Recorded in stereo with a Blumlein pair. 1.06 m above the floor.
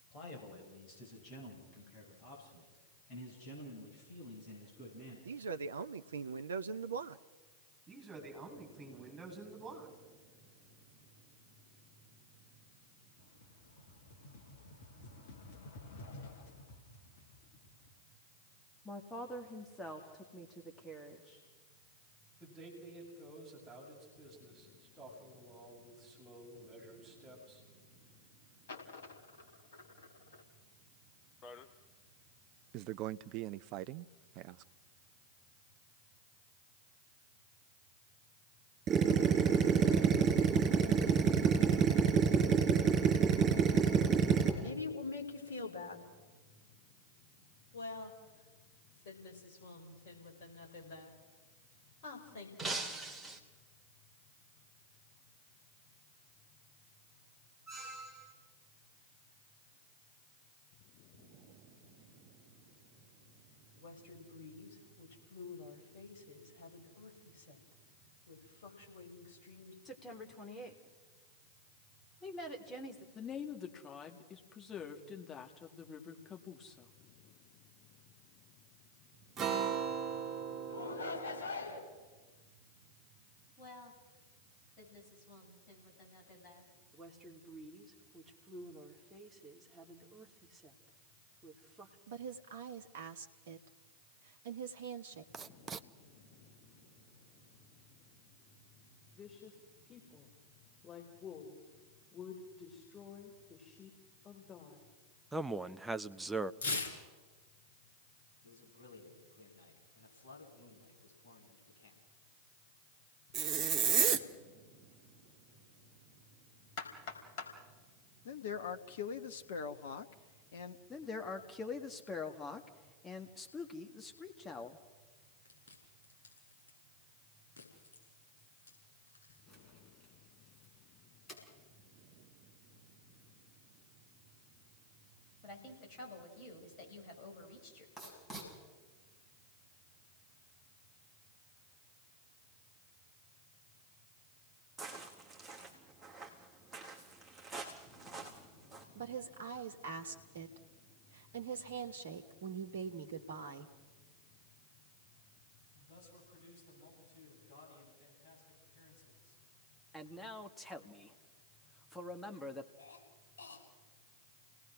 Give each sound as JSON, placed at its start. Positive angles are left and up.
{"t": 0.1, "sound": "a man speaking", "azimuth_deg": 35, "distance_m": 5.5}
{"t": 5.2, "sound": "a man speaking", "azimuth_deg": -70, "distance_m": 0.7}
{"t": 7.9, "sound": "a man speaking", "azimuth_deg": -20, "distance_m": 9.0}
{"t": 13.2, "sound": "a rattle", "azimuth_deg": 55, "distance_m": 2.5}
{"t": 18.9, "sound": "a woman speaking", "azimuth_deg": 10, "distance_m": 2.5}
{"t": 22.4, "sound": "a man speaking", "azimuth_deg": -10, "distance_m": 7.0}
{"t": 28.7, "sound": "a dropped coin", "azimuth_deg": 65, "distance_m": 2.5}
{"t": 31.4, "sound": "a man speaking", "azimuth_deg": 35, "distance_m": 1.0}
{"t": 32.7, "sound": "a man speaking", "azimuth_deg": -40, "distance_m": 0.6}
{"t": 38.9, "sound": "a drill", "azimuth_deg": -30, "distance_m": 5.5}
{"t": 44.6, "sound": "a woman speaking", "azimuth_deg": 65, "distance_m": 4.0}
{"t": 47.7, "sound": "a woman speaking", "azimuth_deg": 55, "distance_m": 5.5}
{"t": 52.6, "sound": "breaking glass", "azimuth_deg": -5, "distance_m": 2.5}
{"t": 57.7, "sound": "a squeak", "azimuth_deg": 5, "distance_m": 6.5}
{"t": 63.8, "sound": "a woman speaking", "azimuth_deg": 50, "distance_m": 6.0}
{"t": 69.8, "sound": "a woman speaking", "azimuth_deg": 15, "distance_m": 3.5}
{"t": 73.2, "sound": "a woman speaking", "azimuth_deg": 25, "distance_m": 2.5}
{"t": 79.4, "sound": "a guitar", "azimuth_deg": -20, "distance_m": 3.5}
{"t": 80.7, "sound": "a shout", "azimuth_deg": 65, "distance_m": 9.5}
{"t": 83.6, "sound": "a woman speaking", "azimuth_deg": 35, "distance_m": 8.5}
{"t": 86.9, "sound": "a woman speaking", "azimuth_deg": -5, "distance_m": 3.5}
{"t": 92.1, "sound": "a woman speaking", "azimuth_deg": -55, "distance_m": 1.2}
{"t": 95.3, "sound": "writing", "azimuth_deg": -20, "distance_m": 0.7}
{"t": 99.2, "sound": "a woman speaking", "azimuth_deg": 25, "distance_m": 3.5}
{"t": 105.3, "sound": "a man speaking", "azimuth_deg": -5, "distance_m": 0.7}
{"t": 106.6, "sound": "tearing paper", "azimuth_deg": 60, "distance_m": 3.5}
{"t": 108.4, "sound": "a man speaking", "azimuth_deg": 60, "distance_m": 7.5}
{"t": 113.3, "sound": "a zipper", "azimuth_deg": -30, "distance_m": 1.4}
{"t": 116.8, "sound": "knocking", "azimuth_deg": 50, "distance_m": 4.5}
{"t": 118.2, "sound": "a man speaking", "azimuth_deg": 60, "distance_m": 1.1}
{"t": 120.9, "sound": "a man speaking", "azimuth_deg": 20, "distance_m": 1.7}
{"t": 125.5, "sound": "chewing", "azimuth_deg": 65, "distance_m": 7.0}
{"t": 129.5, "sound": "keys jangling", "azimuth_deg": 20, "distance_m": 7.0}
{"t": 135.4, "sound": "a woman speaking", "azimuth_deg": 40, "distance_m": 7.0}
{"t": 138.0, "sound": "writing", "azimuth_deg": 10, "distance_m": 7.5}
{"t": 144.8, "sound": "footsteps", "azimuth_deg": -10, "distance_m": 4.0}
{"t": 148.9, "sound": "a woman speaking", "azimuth_deg": -60, "distance_m": 1.5}
{"t": 155.8, "sound": "a man speaking", "azimuth_deg": 50, "distance_m": 9.0}
{"t": 159.9, "sound": "a man speaking", "azimuth_deg": 5, "distance_m": 1.8}
{"t": 162.8, "sound": "a cough", "azimuth_deg": 65, "distance_m": 7.5}